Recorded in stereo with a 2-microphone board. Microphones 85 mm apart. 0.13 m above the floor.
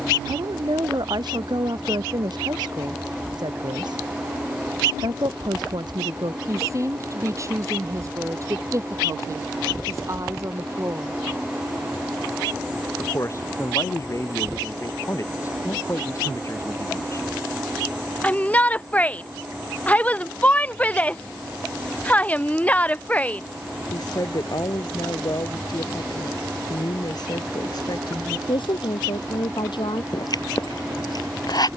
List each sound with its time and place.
0.3 s a woman speaking: 55° right (ahead or behind)
6.5 s a woman speaking: 35° right (ahead or behind)
13.0 s a man speaking: 35° left (ahead or behind)
18.2 s a shout: 15° left (ahead or behind)
23.9 s a woman speaking: 55° left (ahead or behind)
28.5 s a woman speaking: 65° left (ahead or behind)
30.1 s a pop: 50° left (ahead or behind)